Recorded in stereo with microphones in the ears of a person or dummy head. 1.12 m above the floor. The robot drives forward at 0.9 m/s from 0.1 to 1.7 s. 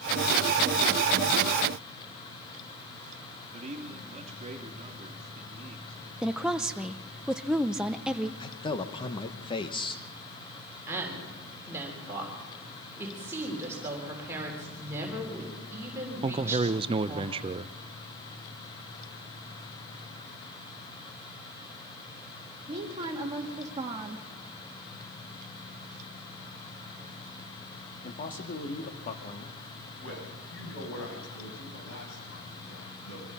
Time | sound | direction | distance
3.5 | a man speaking | 40° right (ahead or behind) | 3 m
6.2 | a woman speaking | 5° right (ahead or behind) | 0.7 m
8.4 | a man speaking | 25° left (ahead or behind) | 1.1 m
10.9 | a woman speaking | 15° right (ahead or behind) | 3.5 m
16.2 | a man speaking | 30° right (ahead or behind) | 0.6 m
22.7 | a woman speaking | 30° right (ahead or behind) | 1.7 m
28.0 | a man speaking | 40° left (ahead or behind) | 1.9 m
30.0 | a man speaking | 80° left | 6.5 m